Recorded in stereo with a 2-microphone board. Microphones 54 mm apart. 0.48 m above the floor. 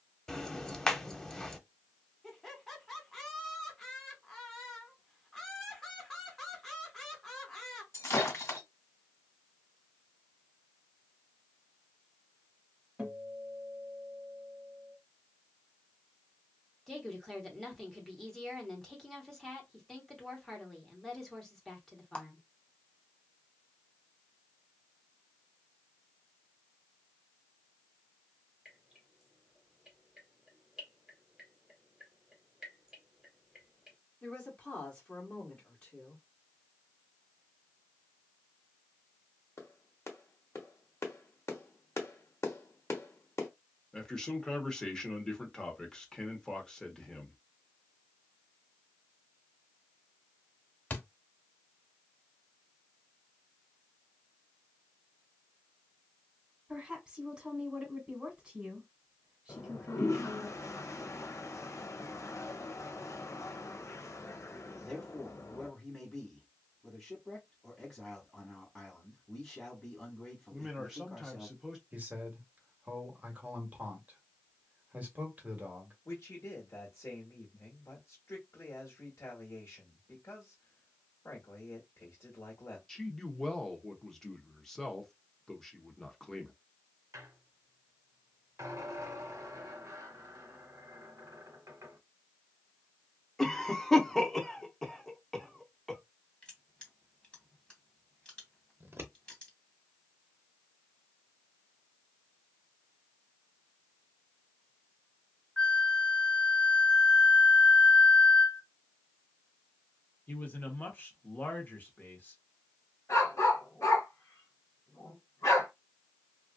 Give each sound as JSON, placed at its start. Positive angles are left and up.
{"t": 0.3, "sound": "ticking", "side_deg": 10, "distance_m": 0.6}
{"t": 2.2, "sound": "laughter", "side_deg": 5, "distance_m": 1.3}
{"t": 7.9, "sound": "breaking glass", "side_deg": 60, "distance_m": 1.6}
{"t": 13.0, "sound": "a guitar", "side_deg": -25, "distance_m": 1.1}
{"t": 16.9, "sound": "a woman speaking", "side_deg": 10, "distance_m": 1.3}
{"t": 22.1, "sound": "a clap", "side_deg": 25, "distance_m": 0.8}
{"t": 28.6, "sound": "dripping", "side_deg": -5, "distance_m": 1.5}
{"t": 34.2, "sound": "a woman speaking", "side_deg": 25, "distance_m": 1.4}
{"t": 39.6, "sound": "a clap", "side_deg": 55, "distance_m": 1.0}
{"t": 43.9, "sound": "a man speaking", "side_deg": 15, "distance_m": 1.0}
{"t": 50.9, "sound": "a thud", "side_deg": 30, "distance_m": 0.9}
{"t": 56.7, "sound": "a woman speaking", "side_deg": -10, "distance_m": 1.8}
{"t": 59.5, "sound": "a toilet flushing", "side_deg": 65, "distance_m": 0.6}
{"t": 64.8, "sound": "a man speaking", "side_deg": 10, "distance_m": 1.4}
{"t": 70.5, "sound": "a man speaking", "side_deg": -10, "distance_m": 0.9}
{"t": 71.9, "sound": "a man speaking", "side_deg": -30, "distance_m": 1.2}
{"t": 76.0, "sound": "a man speaking", "side_deg": 50, "distance_m": 1.3}
{"t": 82.9, "sound": "a man speaking", "side_deg": 10, "distance_m": 0.7}
{"t": 87.1, "sound": "a squeak", "side_deg": -85, "distance_m": 0.9}
{"t": 93.4, "sound": "a cough", "side_deg": 5, "distance_m": 0.8}
{"t": 96.4, "sound": "crushing", "side_deg": 20, "distance_m": 1.3}
{"t": 98.8, "sound": "scissors", "side_deg": -45, "distance_m": 0.7}
{"t": 105.6, "sound": "a flute", "side_deg": 20, "distance_m": 0.7}
{"t": 110.3, "sound": "a man speaking", "side_deg": 35, "distance_m": 1.1}
{"t": 113.1, "sound": "a dog barking", "side_deg": 70, "distance_m": 1.6}